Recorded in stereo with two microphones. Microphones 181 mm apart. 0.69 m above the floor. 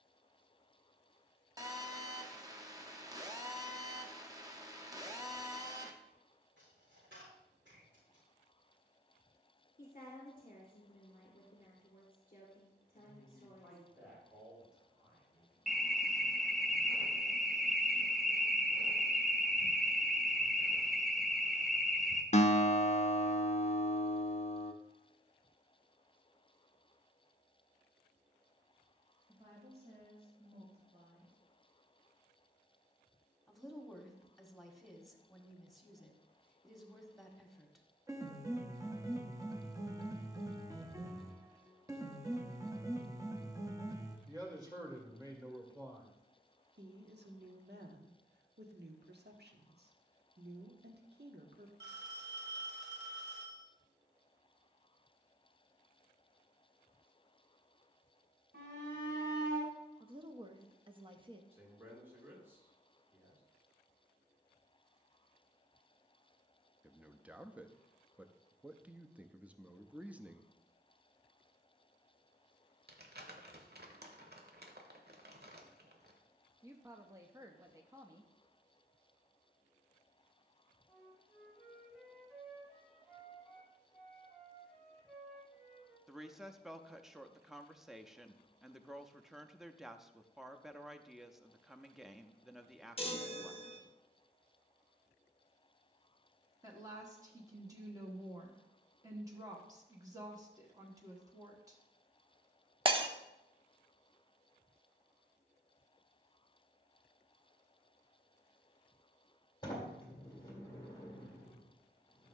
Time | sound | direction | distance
1.6 | a phone buzzing | 20° right (ahead or behind) | 1.0 m
6.6 | a dropped coin | 85° right | 5 m
9.8 | a woman speaking | 40° left (ahead or behind) | 1.9 m
12.9 | a man speaking | 5° right (ahead or behind) | 4 m
15.7 | an alarm | centre (ahead or behind) | 1.1 m
22.3 | a guitar | 40° left (ahead or behind) | 0.6 m
29.3 | a woman speaking | 35° right (ahead or behind) | 3 m
33.5 | a woman speaking | centre (ahead or behind) | 1.6 m
38.1 | a piano | 15° right (ahead or behind) | 0.9 m
44.3 | a man speaking | 20° right (ahead or behind) | 2 m
46.8 | a woman speaking | 65° right (ahead or behind) | 1.2 m
51.8 | a phone ringing | 70° right (ahead or behind) | 1.7 m
58.5 | a shout | 65° right (ahead or behind) | 5 m
60.0 | a woman speaking | 30° right (ahead or behind) | 0.8 m
61.5 | a man speaking | 10° right (ahead or behind) | 2.5 m
66.8 | a man speaking | 10° right (ahead or behind) | 0.5 m
72.9 | crumpling | 60° right (ahead or behind) | 1.2 m
76.6 | a woman speaking | 20° right (ahead or behind) | 0.6 m
80.9 | a flute | centre (ahead or behind) | 5 m
86.1 | a woman speaking | centre (ahead or behind) | 0.6 m
93.0 | a chime | 30° left (ahead or behind) | 0.9 m
96.6 | a woman speaking | 20° right (ahead or behind) | 1.2 m
102.8 | breaking glass | 30° right (ahead or behind) | 0.8 m
109.6 | a sliding door | 25° left (ahead or behind) | 2 m